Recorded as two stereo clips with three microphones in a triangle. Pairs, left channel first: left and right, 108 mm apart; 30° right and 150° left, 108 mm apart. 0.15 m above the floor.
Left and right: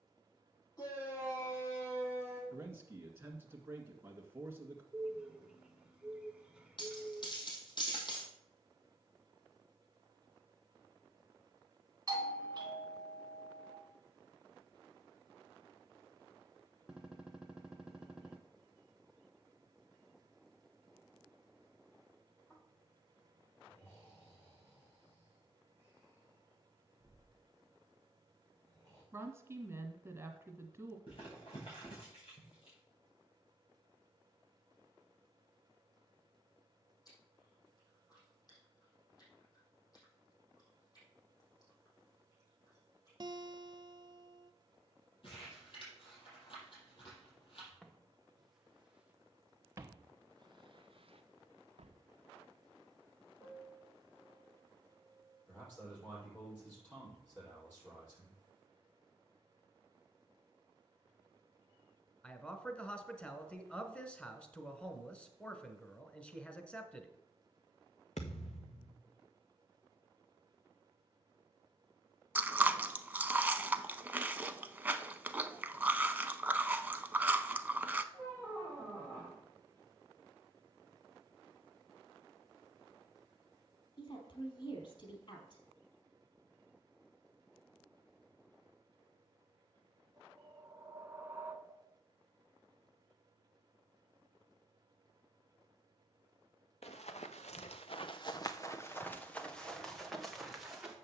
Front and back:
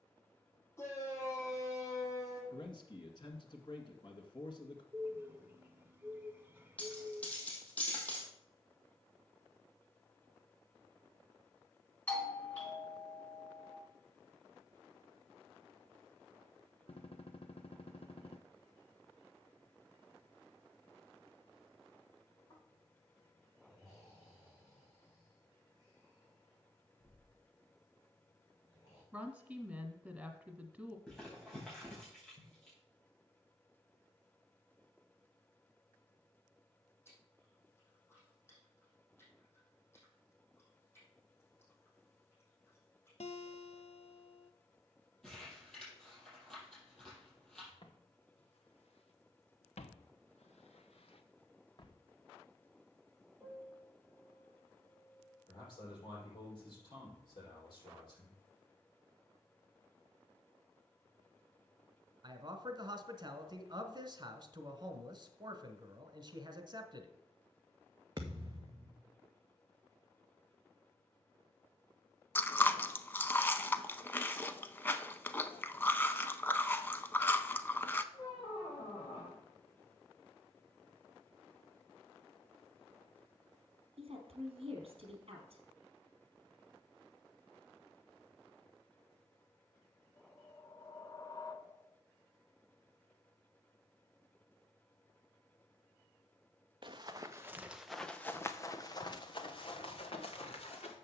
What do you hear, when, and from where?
0.8 s a shout: 35° left, 4.5 m; by 2.4 s 20° left, 5 m
2.5 s a man speaking: 30° right, 1.8 m
4.9 s a bird: 160° right, 1.2 m
6.8 s a dropped coin: 45° left, 3 m
12.1 s a doorbell: 90° right, 2.5 m
16.9 s a gunshot: 5° right, 1.0 m
22.5 s snoring: 25° left, 6 m
29.1 s a woman speaking: 140° right, 1.4 m
31.1 s crumpling: 50° left, 5.5 m
37.0 s chewing: 35° left, 5 m
43.2 s a guitar: 40° right, 0.7 m
45.2 s crumpling: 55° left, 6 m
47.8 s footsteps: 5° left, 1.9 m; by 52.0 s 80° right, 1.2 m
53.4 s a piano: 35° left, 4.5 m
55.5 s a man speaking: 20° left, 6 m
62.2 s a man speaking: 165° left, 1.3 m
68.2 s a thud: 95° left, 1.4 m
72.3 s chewing: 50° right, 0.6 m
78.1 s a squeak: 10° left, 4 m
84.0 s a woman speaking: 125° left, 3.5 m
90.2 s a whoosh: 30° right, 0.9 m
96.8 s running footsteps: 105° left, 1.2 m; by 101.0 s 5° right, 3 m